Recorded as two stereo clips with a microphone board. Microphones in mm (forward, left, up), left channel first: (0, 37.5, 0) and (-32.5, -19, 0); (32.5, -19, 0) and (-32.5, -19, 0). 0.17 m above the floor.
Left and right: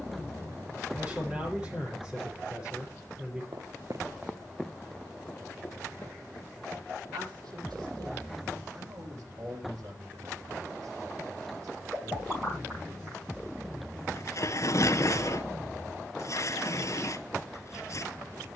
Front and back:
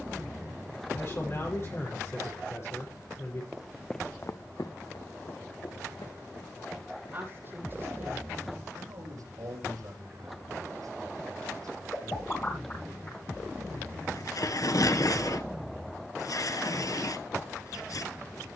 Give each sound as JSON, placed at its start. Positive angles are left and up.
{"t": 0.9, "sound": "a man speaking", "azimuth_deg": -40, "distance_m": 5.5}
{"t": 3.5, "sound": "footsteps", "azimuth_deg": -110, "distance_m": 1.0}
{"t": 7.1, "sound": "a woman speaking", "azimuth_deg": -125, "distance_m": 6.5}
{"t": 8.7, "sound": "a man speaking", "azimuth_deg": -155, "distance_m": 8.0}
{"t": 11.9, "sound": "a pop", "azimuth_deg": -50, "distance_m": 4.5}
{"t": 14.1, "sound": "tearing paper", "azimuth_deg": 25, "distance_m": 0.9}